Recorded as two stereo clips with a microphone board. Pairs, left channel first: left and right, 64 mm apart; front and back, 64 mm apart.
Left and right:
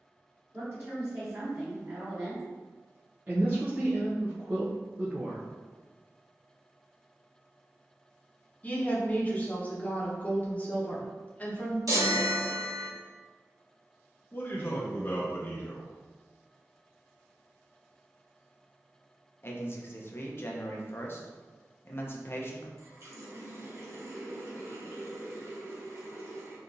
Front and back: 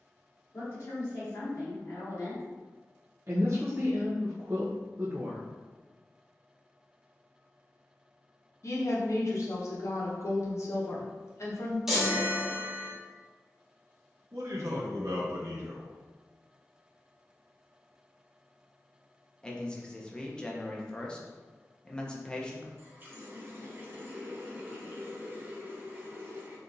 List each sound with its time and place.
0.5 s a woman speaking: 45° right, 2.0 m
3.3 s a woman speaking: 145° right, 0.6 m
8.6 s a woman speaking: 30° left, 0.8 m
11.9 s a chime: 95° right, 0.9 m
14.3 s a man speaking: 145° left, 0.7 m
19.4 s a man speaking: 70° left, 0.6 m
22.8 s a running tap: 130° right, 0.7 m